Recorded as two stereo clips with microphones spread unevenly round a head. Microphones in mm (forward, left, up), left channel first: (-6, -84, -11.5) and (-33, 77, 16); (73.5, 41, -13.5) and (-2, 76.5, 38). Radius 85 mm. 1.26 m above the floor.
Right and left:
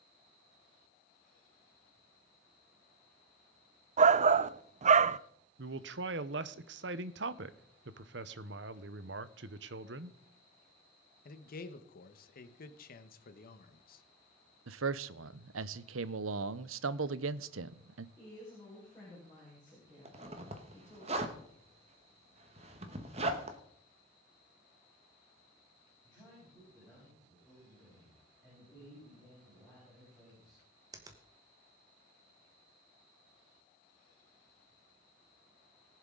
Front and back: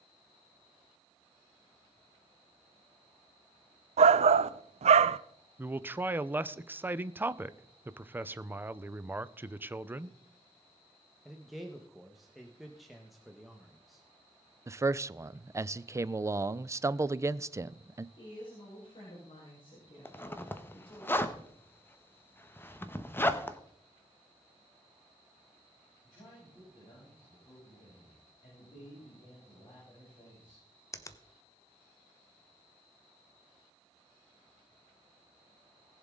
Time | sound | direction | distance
4.0 | a shout | 150° left | 0.5 m
5.6 | a man speaking | 75° left | 0.7 m
11.2 | a man speaking | 115° right | 1.1 m
14.7 | a man speaking | 85° left | 0.5 m
18.2 | a woman speaking | 5° right | 4.5 m
20.1 | a zipper | 45° left | 1.2 m
26.0 | a man speaking | 5° left | 8.5 m
30.9 | a finger snap | 30° left | 1.0 m